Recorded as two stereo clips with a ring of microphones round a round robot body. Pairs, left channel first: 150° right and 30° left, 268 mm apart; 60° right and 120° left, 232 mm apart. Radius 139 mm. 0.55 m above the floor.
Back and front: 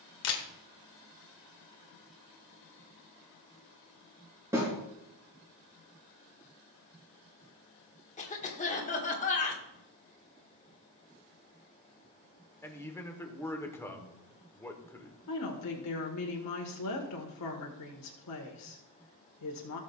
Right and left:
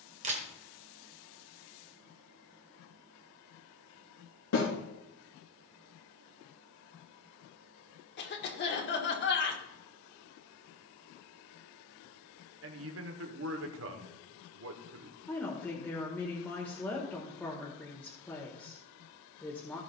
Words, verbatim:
And even if it were to come, what could it do? I don't think there are many mice left on Farmer Green's place. It's not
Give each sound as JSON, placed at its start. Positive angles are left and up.
{"t": 0.2, "sound": "a camera shutter", "azimuth_deg": 180, "distance_m": 1.5}
{"t": 4.5, "sound": "a snare drum", "azimuth_deg": -50, "distance_m": 4.0}
{"t": 8.2, "sound": "a cough", "azimuth_deg": -90, "distance_m": 1.7}
{"t": 12.6, "sound": "a man speaking", "azimuth_deg": 130, "distance_m": 1.4}
{"t": 15.3, "sound": "a woman speaking", "azimuth_deg": -145, "distance_m": 1.8}